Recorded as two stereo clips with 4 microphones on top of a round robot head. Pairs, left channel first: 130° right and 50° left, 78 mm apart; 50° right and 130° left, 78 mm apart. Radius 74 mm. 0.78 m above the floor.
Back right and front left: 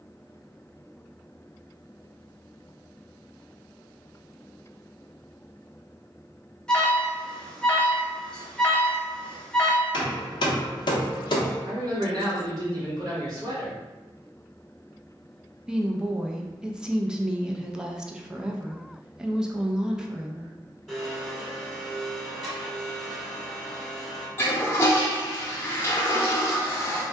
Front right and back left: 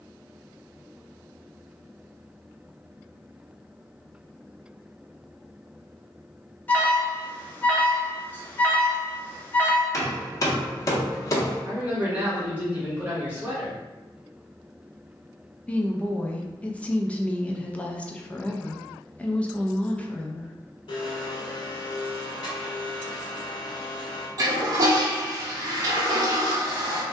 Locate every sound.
6.7 s an alarm: 65° right, 0.8 m
9.9 s hammering: 100° right, 0.5 m
11.7 s a man speaking: 65° left, 1.9 m
15.7 s a woman speaking: 10° right, 0.5 m
20.9 s a blender: 35° right, 1.0 m
24.4 s a toilet flushing: 170° left, 0.6 m